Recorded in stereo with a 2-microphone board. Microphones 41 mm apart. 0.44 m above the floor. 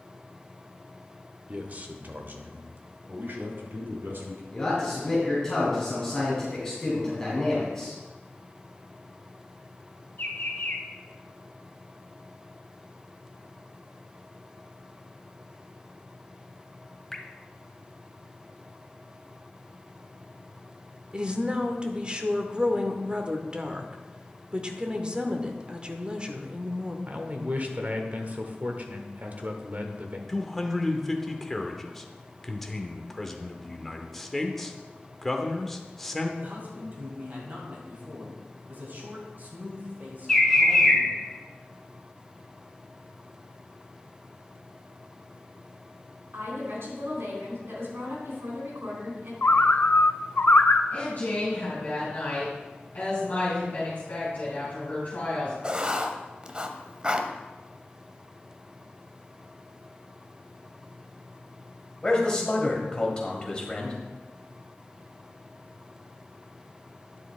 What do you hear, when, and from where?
1.5 s a man speaking: 35° right (ahead or behind), 0.9 m; by 4.4 s 65° right (ahead or behind), 3 m
4.5 s a man speaking: 15° left (ahead or behind), 3 m
10.2 s a bird: 55° left (ahead or behind), 1.9 m
17.1 s dripping: 10° left (ahead or behind), 0.7 m
21.1 s a woman speaking: 25° right (ahead or behind), 0.9 m
27.1 s a man speaking: 40° right (ahead or behind), 1.1 m
30.3 s a man speaking: 5° left (ahead or behind), 0.9 m
36.4 s a man speaking: 50° right (ahead or behind), 3 m
40.3 s a bird: 10° left (ahead or behind), 2 m
46.3 s a woman speaking: 75° right (ahead or behind), 4 m
49.4 s a bird: 60° left (ahead or behind), 0.5 m
50.9 s a woman speaking: 45° left (ahead or behind), 3.5 m
55.6 s writing: 25° right (ahead or behind), 0.7 m
62.0 s a man speaking: 20° left (ahead or behind), 2 m